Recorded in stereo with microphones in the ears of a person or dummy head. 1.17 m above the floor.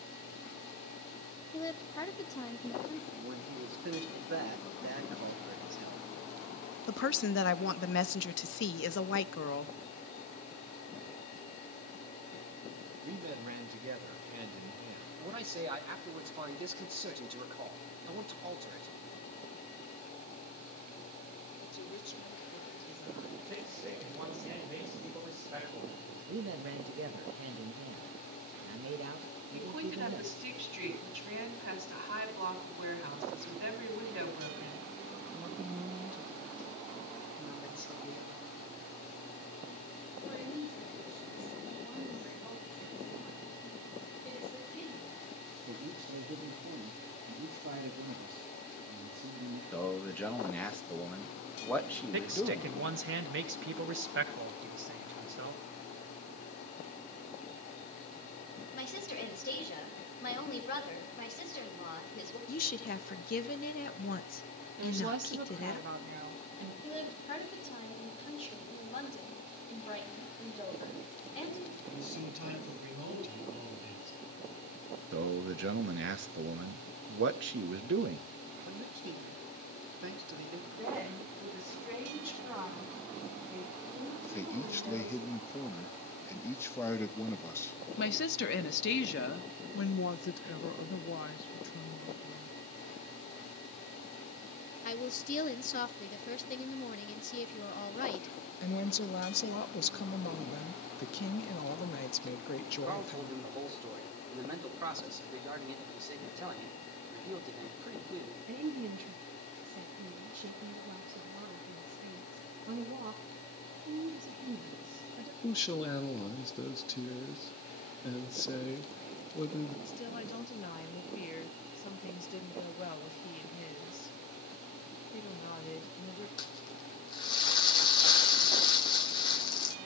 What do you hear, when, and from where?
1.5 s a woman speaking: 20° left (ahead or behind), 0.6 m
3.1 s a man speaking: 65° right (ahead or behind), 2.5 m
6.9 s a woman speaking: 70° left (ahead or behind), 0.8 m
13.0 s a man speaking: 45° right (ahead or behind), 1.6 m
15.2 s a man speaking: 30° right (ahead or behind), 2.5 m
21.7 s a woman speaking: 60° left (ahead or behind), 2 m
23.5 s a man speaking: 10° right (ahead or behind), 4.5 m
26.3 s a man speaking: 70° right (ahead or behind), 1.0 m
29.5 s a woman speaking: 70° right (ahead or behind), 5.5 m
35.3 s a woman speaking: 5° right (ahead or behind), 3 m
40.2 s a woman speaking: 10° left (ahead or behind), 5.5 m
45.6 s a man speaking: 50° right (ahead or behind), 2 m
49.7 s a man speaking: 5° left (ahead or behind), 1.4 m
52.1 s a man speaking: 65° right (ahead or behind), 1.5 m
58.7 s a woman speaking: 50° left (ahead or behind), 3.5 m
62.5 s a woman speaking: 40° left (ahead or behind), 0.8 m
64.8 s a woman speaking: 60° right (ahead or behind), 1.8 m
66.8 s a woman speaking: 35° left (ahead or behind), 6 m
71.8 s a man speaking: 60° right (ahead or behind), 8.5 m
75.1 s a man speaking: 65° right (ahead or behind), 0.8 m
78.7 s a man speaking: 80° right, 2.5 m
80.7 s a woman speaking: 10° right (ahead or behind), 8.5 m
84.2 s a man speaking: 10° left (ahead or behind), 1.0 m
88.0 s a woman speaking: 65° left (ahead or behind), 1.0 m
89.7 s a woman speaking: 75° left (ahead or behind), 0.7 m
94.8 s a woman speaking: 35° left (ahead or behind), 0.6 m
98.6 s a woman speaking: 55° left (ahead or behind), 0.9 m
102.8 s a man speaking: 20° right (ahead or behind), 3 m
108.5 s a woman speaking: 45° right (ahead or behind), 1.3 m
115.4 s a woman speaking: 20° left (ahead or behind), 1.0 m
119.8 s a woman speaking: 40° left (ahead or behind), 1.2 m
126.4 s crumpling: 25° left (ahead or behind), 0.7 m